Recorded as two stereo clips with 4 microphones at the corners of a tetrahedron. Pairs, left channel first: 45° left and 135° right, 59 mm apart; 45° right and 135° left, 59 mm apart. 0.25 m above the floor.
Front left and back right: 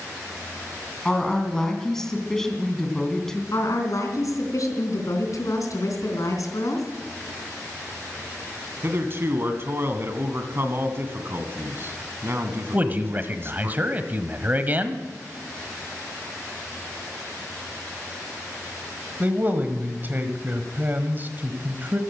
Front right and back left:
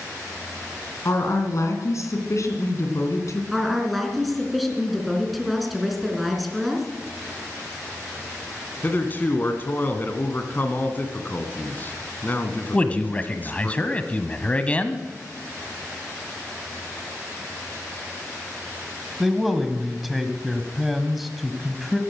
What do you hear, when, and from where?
1.1 s a woman speaking: 35° right, 2.5 m
3.5 s a woman speaking: 45° left, 3 m
8.8 s a man speaking: 95° right, 2.0 m
12.7 s a man speaking: 95° right, 1.1 m
19.2 s a man speaking: 140° right, 1.3 m